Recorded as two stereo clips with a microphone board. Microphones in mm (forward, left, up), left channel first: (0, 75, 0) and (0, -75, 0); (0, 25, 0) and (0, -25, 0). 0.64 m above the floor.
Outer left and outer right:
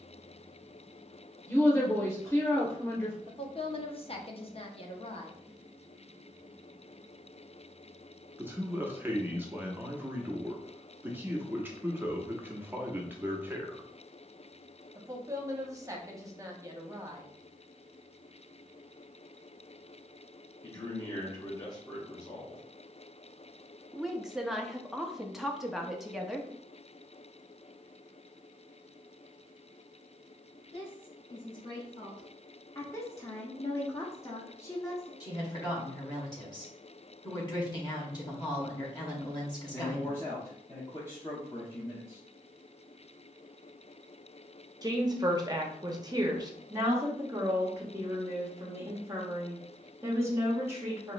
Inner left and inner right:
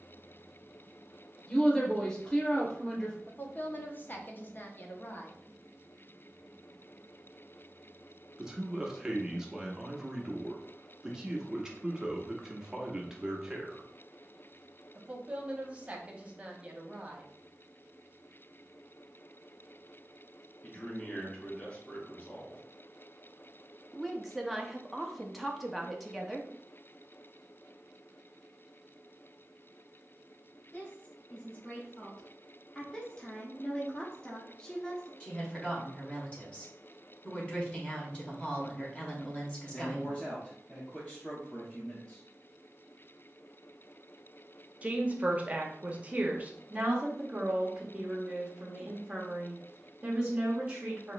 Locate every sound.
1.5 s a woman speaking: 20° left (ahead or behind), 2 m
3.3 s a woman speaking: 40° left (ahead or behind), 0.7 m
8.4 s a man speaking: 15° right (ahead or behind), 0.9 m
14.9 s a woman speaking: 20° right (ahead or behind), 0.9 m
20.6 s a man speaking: 25° left (ahead or behind), 1.3 m
23.9 s a woman speaking: centre (ahead or behind), 0.6 m
30.7 s a woman speaking: 35° left (ahead or behind), 2.0 m
32.8 s a woman speaking: 20° left (ahead or behind), 0.8 m
35.2 s a woman speaking: 25° left (ahead or behind), 1.5 m
39.7 s a man speaking: 20° left (ahead or behind), 1.1 m
44.8 s a woman speaking: 25° right (ahead or behind), 0.7 m
46.7 s a woman speaking: 15° right (ahead or behind), 1.1 m